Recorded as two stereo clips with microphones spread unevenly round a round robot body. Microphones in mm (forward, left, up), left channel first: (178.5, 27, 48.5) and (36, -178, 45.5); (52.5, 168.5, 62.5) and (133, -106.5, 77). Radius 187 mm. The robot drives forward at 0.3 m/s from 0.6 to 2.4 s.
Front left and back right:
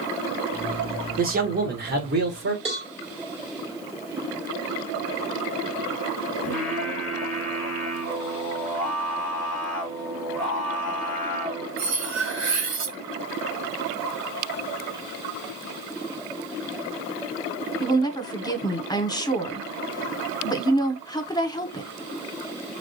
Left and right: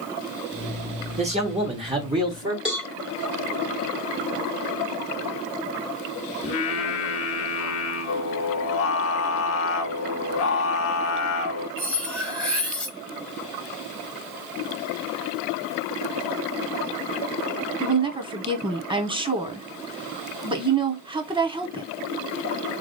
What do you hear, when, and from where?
1.2 s a man speaking: 125° right, 1.0 m; by 2.5 s 150° right, 1.2 m
2.6 s a cowbell: 165° right, 1.4 m
6.4 s singing: 140° left, 0.6 m
11.8 s cutlery clinking: 150° right, 1.2 m
17.8 s a woman speaking: 10° right, 0.9 m